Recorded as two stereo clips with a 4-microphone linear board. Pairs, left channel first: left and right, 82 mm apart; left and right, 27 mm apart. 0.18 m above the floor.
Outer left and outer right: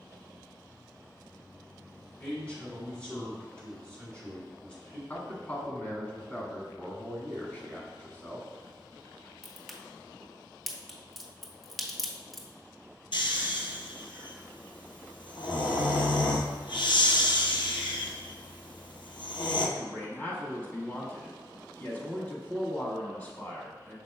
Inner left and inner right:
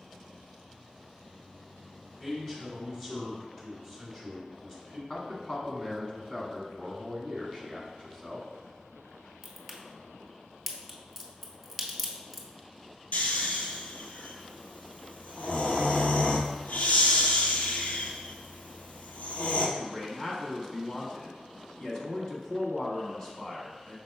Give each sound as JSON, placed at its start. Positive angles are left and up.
{"t": 2.2, "sound": "a man speaking", "side_deg": 20, "distance_m": 2.0}
{"t": 5.1, "sound": "a man speaking", "side_deg": 25, "distance_m": 1.2}
{"t": 9.4, "sound": "a crack", "side_deg": 5, "distance_m": 0.8}
{"t": 13.1, "sound": "snoring", "side_deg": 85, "distance_m": 0.8}
{"t": 19.8, "sound": "a man speaking", "side_deg": 25, "distance_m": 1.2}